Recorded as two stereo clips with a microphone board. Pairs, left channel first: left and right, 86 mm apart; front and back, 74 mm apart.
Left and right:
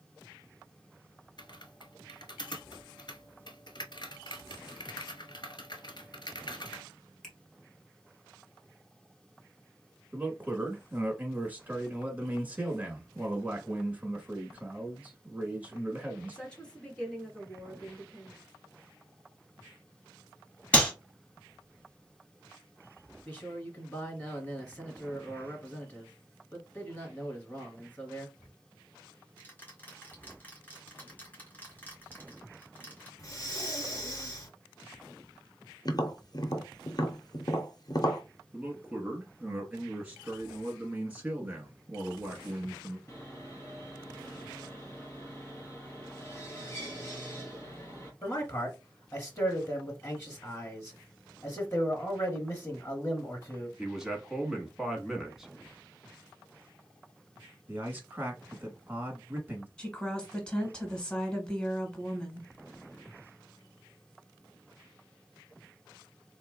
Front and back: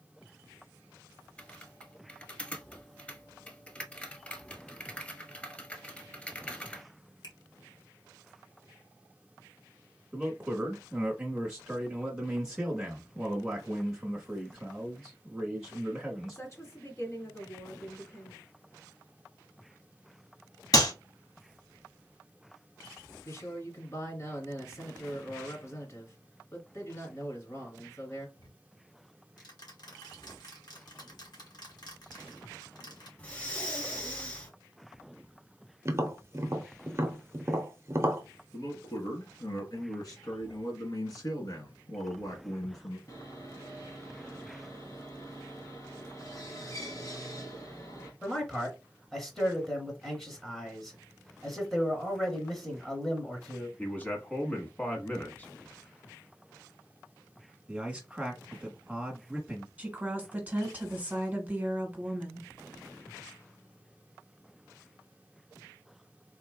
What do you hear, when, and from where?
1.4 s typing on a keyboard: 70° left, 0.9 m
7.2 s a finger snap: straight ahead, 2.5 m
10.1 s a man speaking: 125° right, 1.2 m
16.3 s a woman speaking: 15° left, 2.0 m
20.7 s a clap: 15° left, 1.7 m
23.2 s a man speaking: 25° left, 2 m
28.4 s ticking: 20° left, 1.5 m
33.2 s breathing: 60° left, 1.4 m
35.9 s tapping: 130° left, 0.7 m
38.5 s a man speaking: 15° right, 2.5 m
43.1 s sawing: 30° left, 2.5 m
48.2 s a man speaking: 75° left, 1.4 m
53.8 s a man speaking: 15° right, 1.1 m
57.7 s a man speaking: 125° right, 1.1 m
59.8 s a woman speaking: 155° left, 1.4 m